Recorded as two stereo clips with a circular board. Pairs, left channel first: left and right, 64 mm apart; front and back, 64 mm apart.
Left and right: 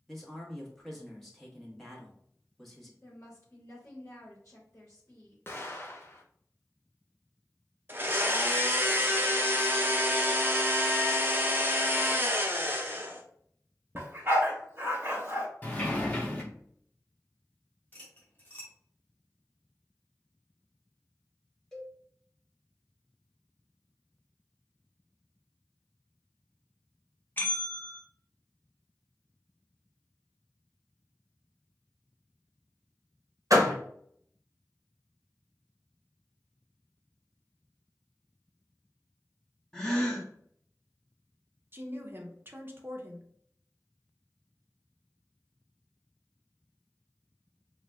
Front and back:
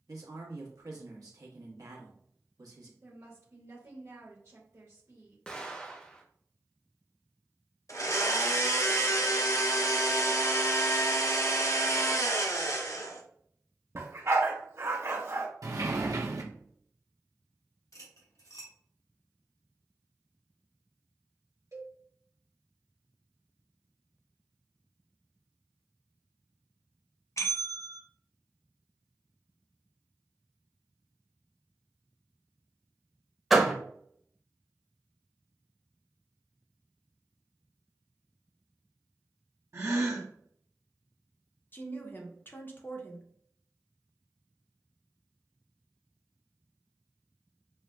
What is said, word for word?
This army of prisoners taken in battle was his... There must be nothing now to check their speed. She knew him, turned toward him.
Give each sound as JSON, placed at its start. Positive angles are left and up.
{"t": 0.1, "sound": "a man speaking", "azimuth_deg": 175, "distance_m": 1.3}
{"t": 3.0, "sound": "a woman speaking", "azimuth_deg": 140, "distance_m": 1.0}
{"t": 5.5, "sound": "an explosion", "azimuth_deg": 65, "distance_m": 0.7}
{"t": 7.9, "sound": "a blender", "azimuth_deg": -35, "distance_m": 0.6}
{"t": 13.9, "sound": "a dog barking", "azimuth_deg": -145, "distance_m": 1.7}
{"t": 15.6, "sound": "a sliding door", "azimuth_deg": 155, "distance_m": 0.8}
{"t": 17.9, "sound": "cutlery clinking", "azimuth_deg": 30, "distance_m": 1.1}
{"t": 21.7, "sound": "a cowbell", "azimuth_deg": 165, "distance_m": 1.2}
{"t": 27.4, "sound": "a bell", "azimuth_deg": 30, "distance_m": 0.6}
{"t": 33.5, "sound": "a door slam", "azimuth_deg": -95, "distance_m": 0.8}
{"t": 39.7, "sound": "a gasp", "azimuth_deg": 160, "distance_m": 1.0}
{"t": 41.7, "sound": "a woman speaking", "azimuth_deg": -45, "distance_m": 0.7}